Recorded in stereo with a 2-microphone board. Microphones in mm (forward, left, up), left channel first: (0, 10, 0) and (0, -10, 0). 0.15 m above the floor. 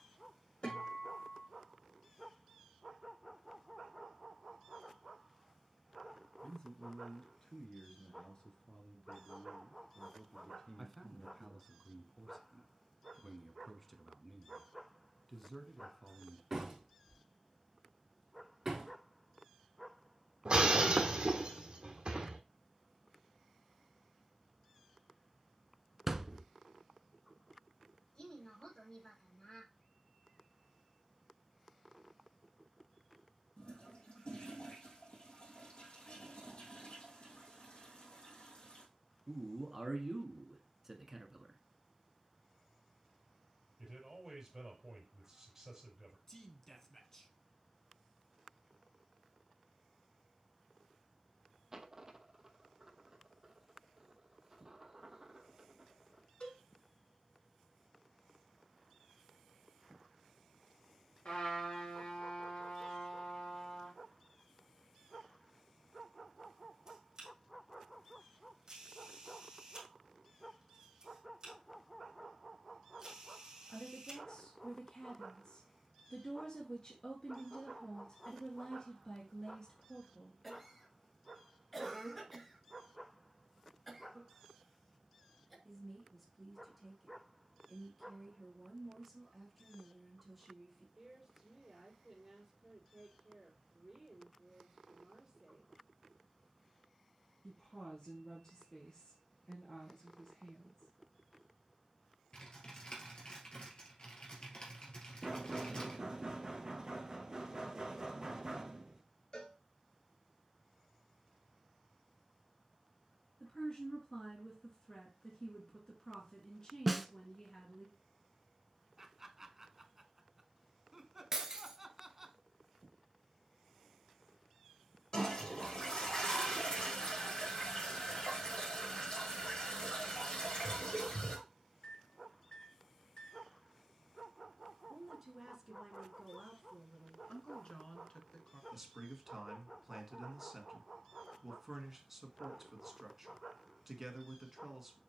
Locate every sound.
0.6 s a guitar: 50° left (ahead or behind), 5 m
6.4 s a man speaking: 35° left (ahead or behind), 1.9 m
10.8 s a man speaking: 5° left (ahead or behind), 1.0 m
16.5 s a door slam: 25° right (ahead or behind), 5 m
20.4 s breaking glass: 45° right (ahead or behind), 1.4 m
26.1 s a thud: 10° right (ahead or behind), 0.5 m
28.1 s a woman speaking: 35° left (ahead or behind), 5 m
33.6 s a toilet flushing: 75° left (ahead or behind), 3.5 m
39.3 s a man speaking: 15° right (ahead or behind), 1.5 m
43.8 s a man speaking: 20° right (ahead or behind), 5 m
46.3 s a man speaking: 20° left (ahead or behind), 1.3 m
51.7 s a dropped coin: 20° right (ahead or behind), 0.9 m
56.4 s a cowbell: 55° left (ahead or behind), 5.5 m
61.2 s a trumpet: 60° left (ahead or behind), 4.5 m
66.9 s a camera shutter: 40° right (ahead or behind), 3 m
73.7 s a woman speaking: 40° left (ahead or behind), 2.0 m
80.4 s a cough: centre (ahead or behind), 2.5 m
85.7 s a woman speaking: 5° right (ahead or behind), 3 m
91.0 s a woman speaking: 20° right (ahead or behind), 5 m
97.4 s a woman speaking: 35° left (ahead or behind), 2.5 m
102.3 s typing on a keyboard: 40° left (ahead or behind), 2.5 m
105.2 s knocking: 40° right (ahead or behind), 2 m
109.3 s a cowbell: 40° left (ahead or behind), 1.5 m
113.4 s a woman speaking: 30° left (ahead or behind), 2 m
116.9 s a snare drum: centre (ahead or behind), 0.5 m
119.0 s laughter: 25° right (ahead or behind), 1.1 m
121.3 s breaking glass: 30° right (ahead or behind), 1.3 m
125.1 s a toilet flushing: 35° left (ahead or behind), 4.5 m
131.8 s a microwave: 50° left (ahead or behind), 1.4 m
134.9 s a woman speaking: 20° right (ahead or behind), 1.9 m
137.3 s a woman speaking: 40° left (ahead or behind), 1.4 m
138.7 s a man speaking: 15° right (ahead or behind), 1.7 m